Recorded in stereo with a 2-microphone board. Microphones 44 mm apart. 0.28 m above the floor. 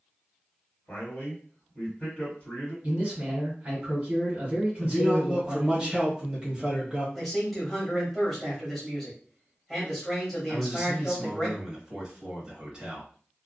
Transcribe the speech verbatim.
In this manner I procured a very But do not considerable look for much quantity. help from the Confederate They government. seemed to hunger and thirst after this music, and to strains of the I was inspired assigned a Celtic small room in the fourth floor of the hotel.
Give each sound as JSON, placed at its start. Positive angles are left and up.
{"t": 0.9, "sound": "a man speaking", "side_deg": 35, "distance_m": 1.8}
{"t": 2.8, "sound": "a man speaking", "side_deg": -30, "distance_m": 1.4}
{"t": 4.8, "sound": "a man speaking", "side_deg": -20, "distance_m": 1.0}
{"t": 7.2, "sound": "a man speaking", "side_deg": 5, "distance_m": 1.1}
{"t": 10.5, "sound": "a man speaking", "side_deg": -15, "distance_m": 1.5}